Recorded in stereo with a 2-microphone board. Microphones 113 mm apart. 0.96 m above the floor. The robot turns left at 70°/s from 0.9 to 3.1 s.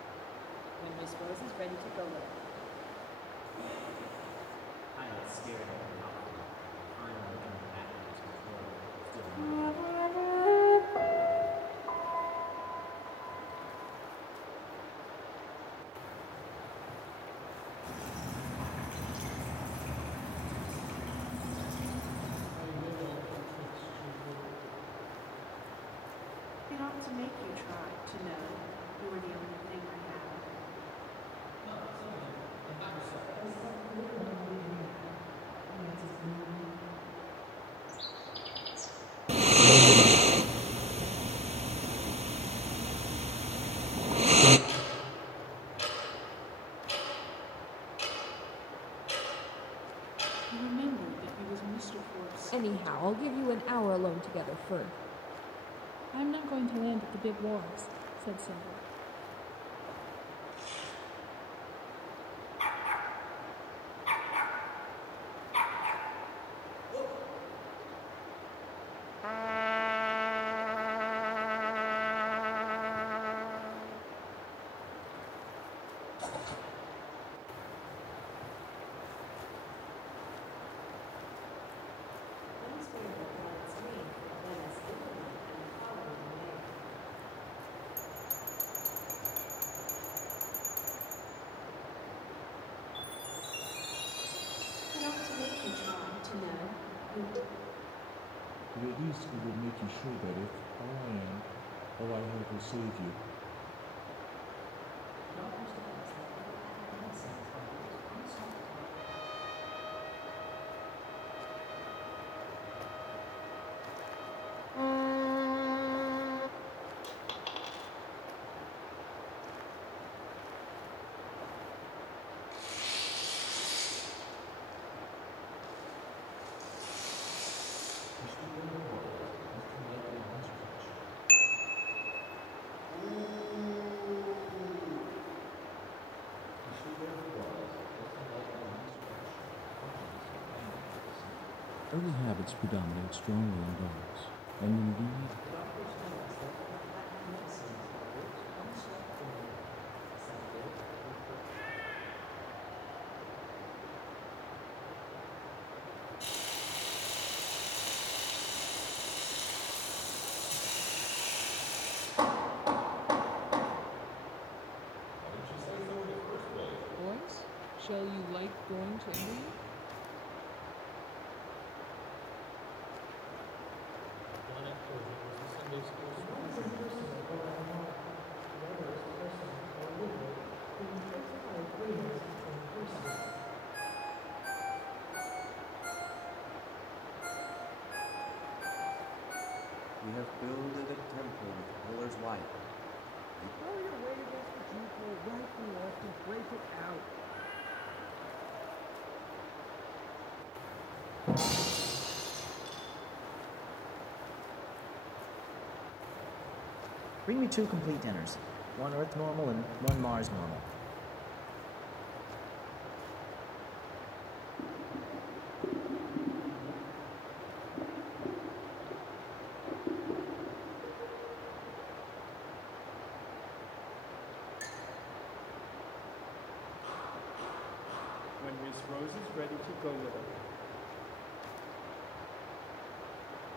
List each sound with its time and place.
0.8 s a woman speaking: 50° left, 1.5 m; by 2.4 s 55° right, 1.5 m
3.5 s a cough: 55° right (ahead or behind), 4.5 m
4.9 s a man speaking: 15° right (ahead or behind), 8.5 m
9.4 s a flute: 55° left (ahead or behind), 1.0 m
10.9 s a piano: 35° left (ahead or behind), 2.5 m
17.8 s dripping: 10° right (ahead or behind), 7.5 m
22.6 s a woman speaking: 55° right (ahead or behind), 4 m
26.7 s a woman speaking: 15° right (ahead or behind), 3 m
31.6 s a man speaking: 70° left (ahead or behind), 10 m
33.4 s a woman speaking: 25° right (ahead or behind), 5.5 m
37.9 s a bird: 65° left (ahead or behind), 2.5 m
39.3 s snoring: 70° right (ahead or behind), 0.6 m
44.7 s ticking: 65° left (ahead or behind), 7.5 m
50.5 s a woman speaking: 60° right (ahead or behind), 1.8 m
52.5 s a woman speaking: 45° left (ahead or behind), 0.6 m
56.1 s a woman speaking: 50° right (ahead or behind), 1.0 m
60.5 s tearing paper: 75° right (ahead or behind), 3.5 m
62.6 s a dog barking: 75° left (ahead or behind), 2.5 m
66.9 s a shout: 75° left (ahead or behind), 4 m
69.2 s a trumpet: 5° left (ahead or behind), 0.5 m
76.2 s tearing paper: 40° left (ahead or behind), 1.9 m
82.6 s a woman speaking: 75° left (ahead or behind), 3.5 m
88.0 s a bell: 75° left (ahead or behind), 2.5 m
93.0 s a chime: 50° right (ahead or behind), 3 m
94.9 s a woman speaking: 35° left (ahead or behind), 3.5 m
97.3 s a cowbell: 35° right (ahead or behind), 0.6 m
98.8 s a man speaking: 55° right (ahead or behind), 1.0 m
105.3 s a woman speaking: 10° right (ahead or behind), 7 m
108.9 s a trumpet: 70° left (ahead or behind), 1.9 m
114.8 s a violin: 35° left (ahead or behind), 0.5 m
117.0 s a dropped coin: 75° left (ahead or behind), 1.9 m
122.5 s tearing paper: 30° left (ahead or behind), 8 m
128.2 s a man speaking: 70° right (ahead or behind), 6 m
131.3 s a chime: 15° left (ahead or behind), 0.9 m
132.9 s a shout: 40° left (ahead or behind), 4 m
136.7 s a man speaking: 40° left (ahead or behind), 4 m
141.9 s a man speaking: 45° left (ahead or behind), 0.5 m
145.4 s a woman speaking: 30° right (ahead or behind), 3 m
151.4 s a cat meowing: 5° right (ahead or behind), 4.5 m
156.2 s frying: 65° left (ahead or behind), 5.5 m
162.2 s hammering: 40° right (ahead or behind), 1.7 m
165.2 s a man speaking: 65° left (ahead or behind), 5 m
167.0 s a woman speaking: 55° right (ahead or behind), 0.6 m
169.1 s a clunk: 75° right (ahead or behind), 5.5 m
174.5 s a man speaking: 55° right (ahead or behind), 3.5 m
176.2 s a woman speaking: 5° left (ahead or behind), 4 m
183.0 s a ringtone: 15° left (ahead or behind), 5 m
190.0 s a man speaking: 30° left (ahead or behind), 1.4 m
193.6 s a woman speaking: 30° right (ahead or behind), 0.9 m
197.2 s a cat meowing: 40° left (ahead or behind), 3 m
201.3 s breaking glass: 10° left (ahead or behind), 9 m
207.3 s a man speaking: 25° right (ahead or behind), 1.0 m
209.9 s a thud: 70° left (ahead or behind), 1.9 m
214.6 s boiling: 70° left (ahead or behind), 1.6 m
220.8 s a cowbell: 10° right (ahead or behind), 6.5 m
224.6 s a clink: 20° right (ahead or behind), 3 m
226.8 s a clap: 90° left, 8.5 m
228.4 s a woman speaking: 15° left (ahead or behind), 1.7 m